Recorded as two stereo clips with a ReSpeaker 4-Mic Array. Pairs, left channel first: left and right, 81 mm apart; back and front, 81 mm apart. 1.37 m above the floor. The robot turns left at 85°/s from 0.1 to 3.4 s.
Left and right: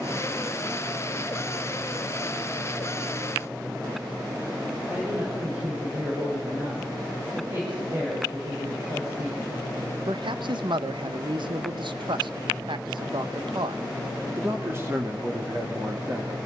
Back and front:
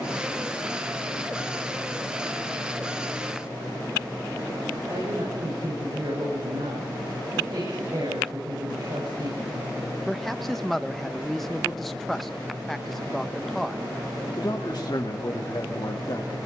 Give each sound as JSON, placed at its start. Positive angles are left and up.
{"t": 4.9, "sound": "a woman speaking", "azimuth_deg": -35, "distance_m": 8.5}
{"t": 10.1, "sound": "a man speaking", "azimuth_deg": -95, "distance_m": 1.0}
{"t": 14.4, "sound": "a man speaking", "azimuth_deg": -150, "distance_m": 2.5}